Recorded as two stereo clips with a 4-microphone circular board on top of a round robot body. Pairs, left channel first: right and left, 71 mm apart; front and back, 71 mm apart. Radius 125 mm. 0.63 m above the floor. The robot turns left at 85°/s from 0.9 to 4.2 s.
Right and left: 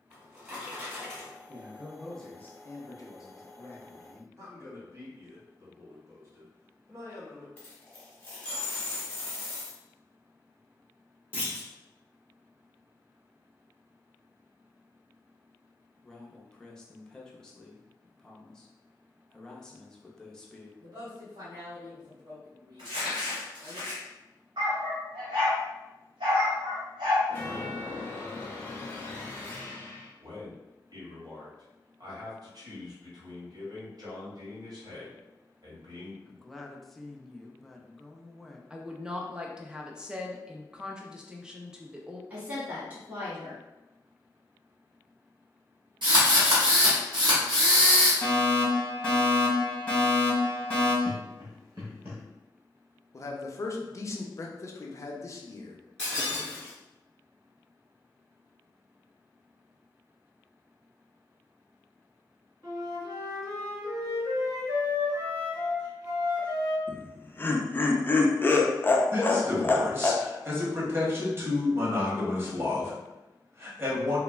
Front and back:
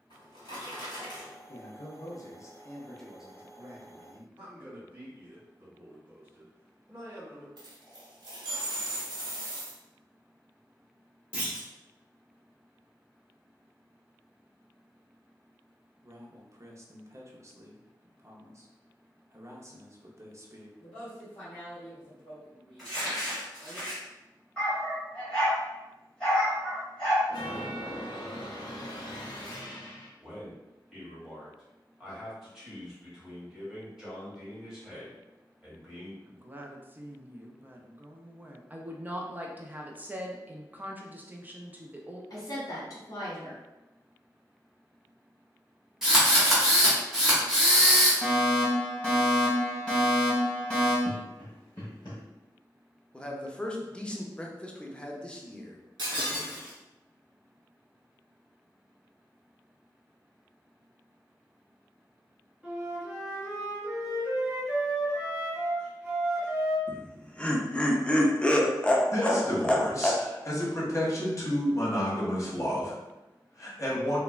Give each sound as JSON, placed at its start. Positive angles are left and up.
{"t": 0.1, "sound": "a drawer", "azimuth_deg": 15, "distance_m": 1.4}
{"t": 1.5, "sound": "a man speaking", "azimuth_deg": 50, "distance_m": 0.7}
{"t": 4.4, "sound": "a man speaking", "azimuth_deg": 120, "distance_m": 1.6}
{"t": 7.6, "sound": "a dropped coin", "azimuth_deg": -160, "distance_m": 0.9}
{"t": 11.3, "sound": "a clunk", "azimuth_deg": 130, "distance_m": 1.3}
{"t": 16.0, "sound": "a man speaking", "azimuth_deg": -165, "distance_m": 0.6}
{"t": 20.8, "sound": "a man speaking", "azimuth_deg": 80, "distance_m": 1.2}
{"t": 22.8, "sound": "crumpling", "azimuth_deg": 90, "distance_m": 1.3}
{"t": 24.6, "sound": "a dog barking", "azimuth_deg": 80, "distance_m": 1.2}
{"t": 27.3, "sound": "a chime", "azimuth_deg": -25, "distance_m": 0.5}
{"t": 30.2, "sound": "a man speaking", "azimuth_deg": 95, "distance_m": 1.5}
{"t": 36.2, "sound": "a woman speaking", "azimuth_deg": -175, "distance_m": 0.5}
{"t": 38.7, "sound": "a woman speaking", "azimuth_deg": 155, "distance_m": 0.5}
{"t": 42.3, "sound": "a woman speaking", "azimuth_deg": 35, "distance_m": 1.2}
{"t": 46.0, "sound": "a drill", "azimuth_deg": 95, "distance_m": 1.0}
{"t": 48.2, "sound": "a fire alarm", "azimuth_deg": -55, "distance_m": 1.6}
{"t": 51.0, "sound": "footsteps", "azimuth_deg": 95, "distance_m": 0.8}
{"t": 53.1, "sound": "a man speaking", "azimuth_deg": -70, "distance_m": 0.6}
{"t": 56.0, "sound": "breaking glass", "azimuth_deg": -170, "distance_m": 1.0}
{"t": 62.6, "sound": "a flute", "azimuth_deg": 110, "distance_m": 1.9}
{"t": 66.9, "sound": "laughter", "azimuth_deg": -60, "distance_m": 0.6}
{"t": 69.1, "sound": "a man speaking", "azimuth_deg": 40, "distance_m": 1.1}